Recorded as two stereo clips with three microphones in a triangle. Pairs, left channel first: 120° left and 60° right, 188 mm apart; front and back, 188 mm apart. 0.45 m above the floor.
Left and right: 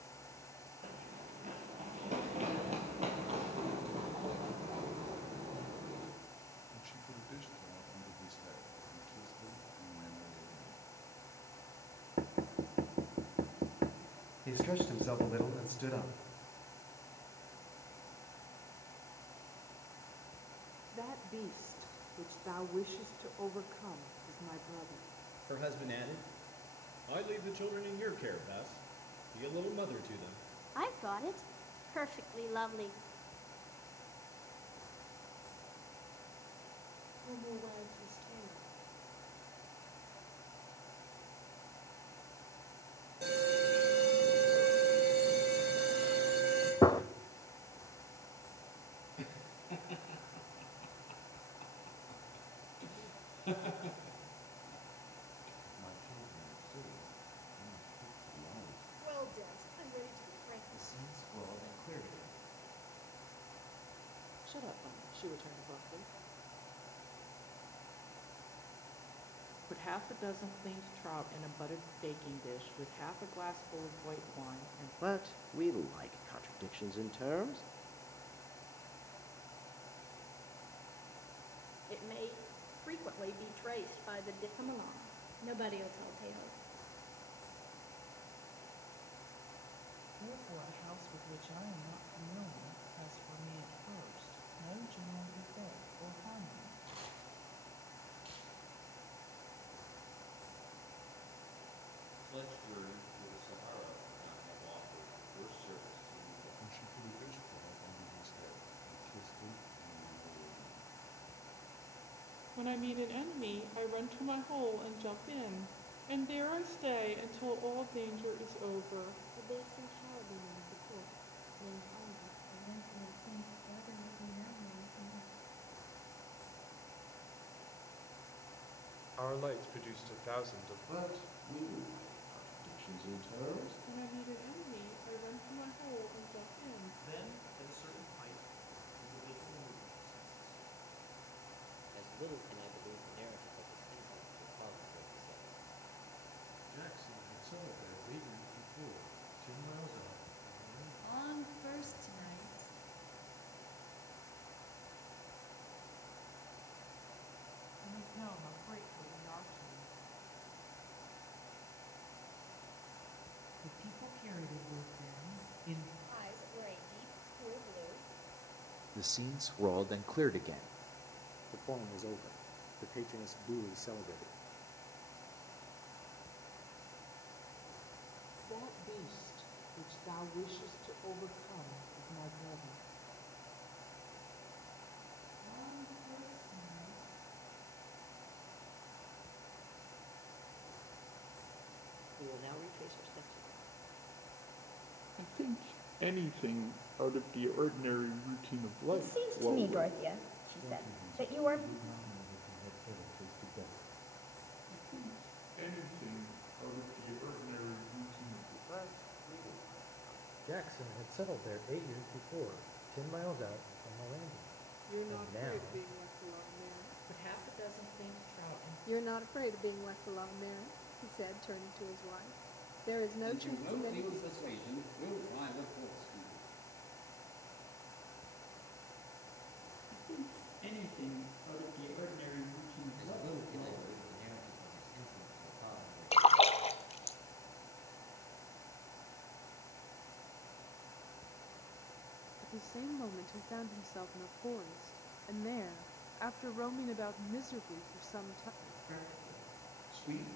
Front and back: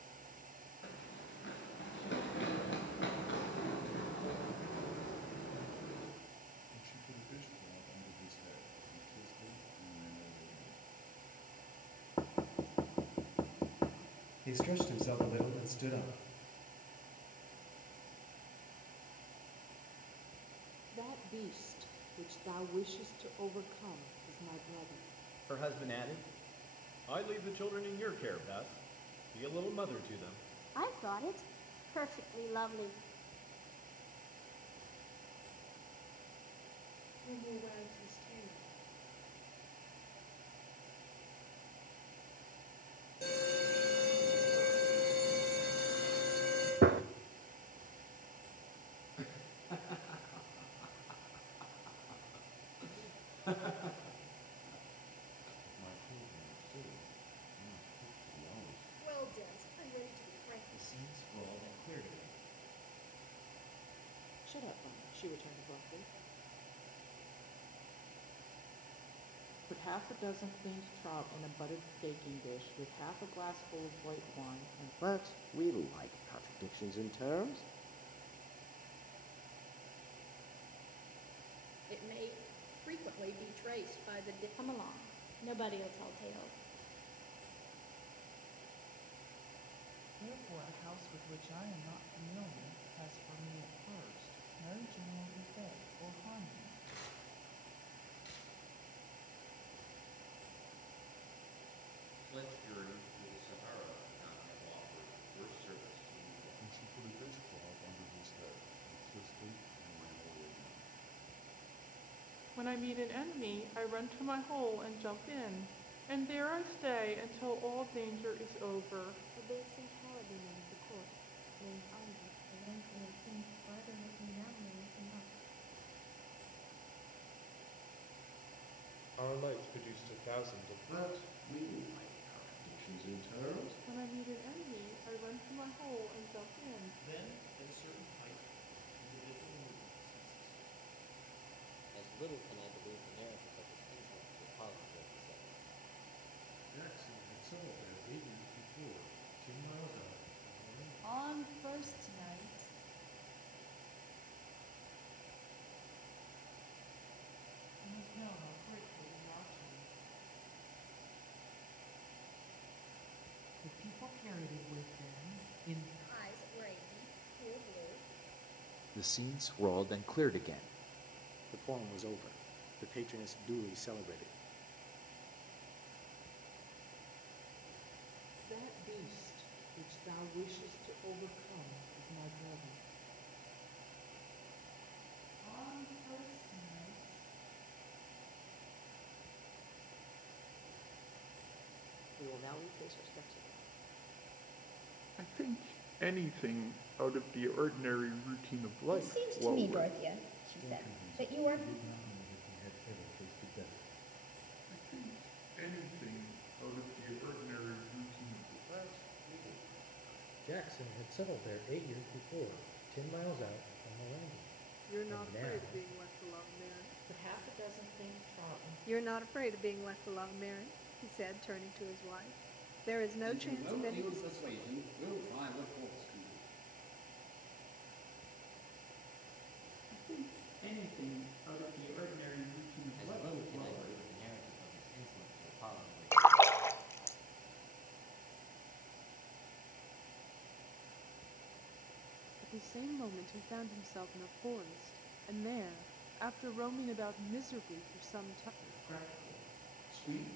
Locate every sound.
0.8 s running footsteps: 15° right, 3.5 m; by 6.1 s straight ahead, 6.5 m
6.7 s a man speaking: 30° left, 2.5 m
12.2 s knocking: 60° right, 0.9 m
14.4 s a man speaking: 40° left, 3 m
20.9 s a woman speaking: 135° right, 1.4 m
25.5 s a man speaking: 80° right, 1.8 m
30.8 s a woman speaking: 30° left, 1.3 m
37.2 s a woman speaking: 10° right, 2 m
43.2 s an alarm: 35° right, 8 m
46.8 s a gunshot: 170° right, 0.6 m
49.2 s laughter: 70° left, 5.5 m
55.6 s a man speaking: 55° left, 1.9 m
59.0 s a woman speaking: 25° right, 1.8 m
60.7 s a man speaking: 45° left, 4 m
64.5 s a woman speaking: 15° right, 1.3 m
69.7 s a woman speaking: 40° left, 1.4 m
75.0 s a man speaking: 15° left, 0.7 m
81.9 s a woman speaking: 160° right, 2 m
84.6 s a woman speaking: 45° right, 1.3 m
90.2 s a woman speaking: 115° right, 2.5 m
96.8 s tearing paper: straight ahead, 4.5 m
102.2 s a man speaking: 10° right, 6 m
106.6 s a man speaking: 115° left, 2 m
112.6 s a woman speaking: 100° right, 1.6 m
119.4 s a woman speaking: 105° right, 1.7 m
122.5 s a woman speaking: 100° left, 2.5 m
129.2 s a man speaking: 35° left, 2.5 m
130.9 s a man speaking: straight ahead, 4.5 m
133.9 s a woman speaking: 115° left, 1.6 m
137.0 s a man speaking: 40° left, 4.5 m
141.9 s a man speaking: 45° right, 1.8 m
146.7 s a man speaking: 35° right, 4 m
151.0 s a woman speaking: 115° left, 3 m
157.8 s a woman speaking: 40° left, 3.5 m
163.6 s a woman speaking: 100° right, 3 m
166.0 s a woman speaking: 10° right, 2.0 m
168.9 s a man speaking: 30° right, 0.7 m
171.5 s a man speaking: 90° left, 0.9 m
178.4 s a woman speaking: 175° left, 1.9 m
185.4 s a woman speaking: 80° right, 8 m
192.2 s a man speaking: 50° right, 1.7 m
195.2 s a man speaking: 100° right, 0.9 m
198.9 s a woman speaking: 140° right, 2 m
200.6 s a man speaking: 5° right, 1.9 m
204.7 s a man speaking: 5° right, 8 m
208.7 s a man speaking: 165° right, 2.5 m
210.4 s a man speaking: 10° left, 1.5 m
214.9 s a woman speaking: 60° right, 0.9 m
217.1 s a woman speaking: 140° left, 2 m
218.9 s a woman speaking: 80° left, 0.8 m
223.2 s a man speaking: 150° left, 2.5 m
229.9 s a man speaking: 65° left, 5 m
233.0 s a man speaking: 85° right, 4 m
236.1 s a splash: 75° left, 0.5 m
242.4 s a woman speaking: 155° left, 0.7 m
248.6 s a man speaking: 70° right, 9.5 m